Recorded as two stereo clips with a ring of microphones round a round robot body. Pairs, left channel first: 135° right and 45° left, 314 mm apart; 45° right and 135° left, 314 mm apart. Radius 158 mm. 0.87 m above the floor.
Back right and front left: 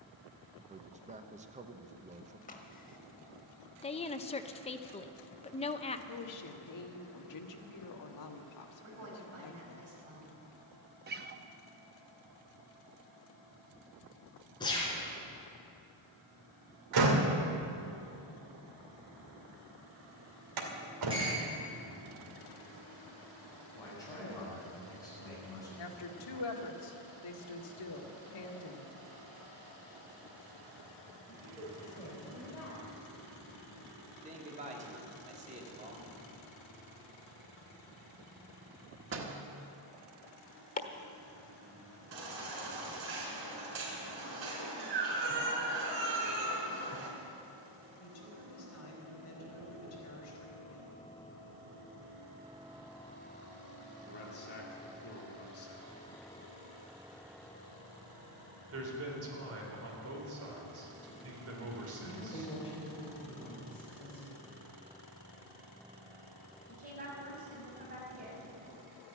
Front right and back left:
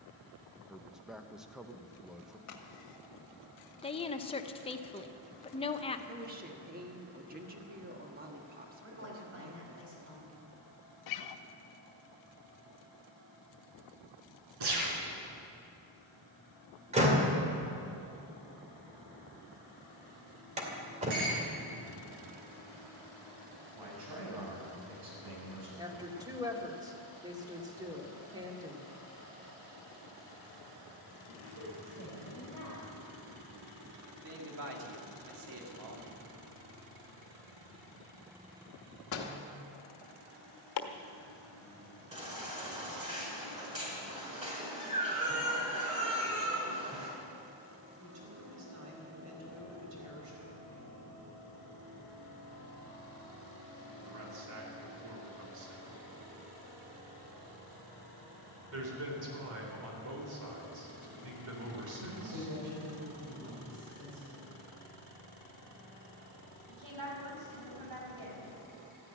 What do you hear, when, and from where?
0.7 s a man speaking: 50° left, 0.8 m
2.5 s a crack: 75° right, 1.6 m
3.8 s a woman speaking: 90° right, 0.7 m
6.1 s a woman speaking: 165° right, 1.5 m
8.8 s a woman speaking: 90° left, 5 m
11.1 s a guitar: 15° right, 0.8 m
14.6 s a gunshot: 150° left, 4 m
16.9 s a door slam: 65° left, 2.5 m
21.1 s a clink: 120° left, 6.5 m
23.7 s a man speaking: 145° left, 7.5 m
25.8 s a woman speaking: 145° right, 1.9 m
31.3 s a woman speaking: 150° left, 5 m
34.2 s a man speaking: 115° left, 2.5 m
39.1 s a door slam: 10° right, 1.5 m
40.8 s chopping: 70° right, 1.3 m
42.1 s a baby crying: 65° left, 5 m
48.0 s a woman speaking: straight behind, 5 m
54.1 s a man speaking: 165° left, 2.5 m
58.7 s a man speaking: 90° left, 4 m
62.0 s a woman speaking: 150° left, 4 m
66.7 s a woman speaking: 110° left, 5.5 m